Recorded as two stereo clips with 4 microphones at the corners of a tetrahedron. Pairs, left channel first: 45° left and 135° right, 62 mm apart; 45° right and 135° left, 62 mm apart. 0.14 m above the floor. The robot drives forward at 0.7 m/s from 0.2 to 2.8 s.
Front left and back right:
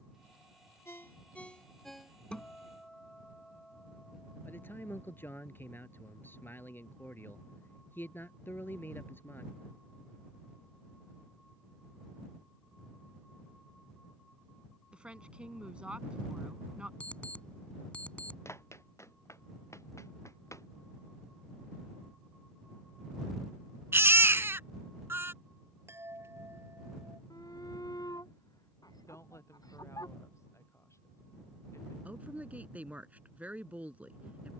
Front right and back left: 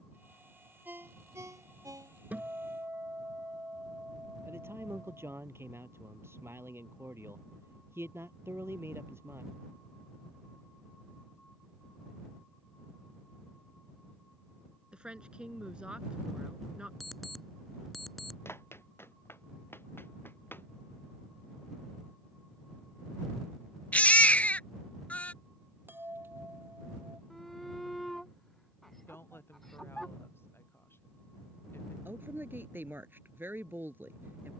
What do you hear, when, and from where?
0.8 s a ringtone: 85° left; by 2.2 s 140° left
2.3 s a guitar: 105° left; by 5.4 s 130° left
4.5 s a man speaking: 95° left
14.9 s a woman speaking: straight behind
17.0 s an alarm clock: 40° left
18.4 s running footsteps: 5° left; by 20.7 s 10° left
23.9 s a baby crying: 100° right
25.9 s a chime: 175° right
27.3 s a shout: 40° left
29.1 s a woman speaking: 5° left
32.0 s a woman speaking: 170° left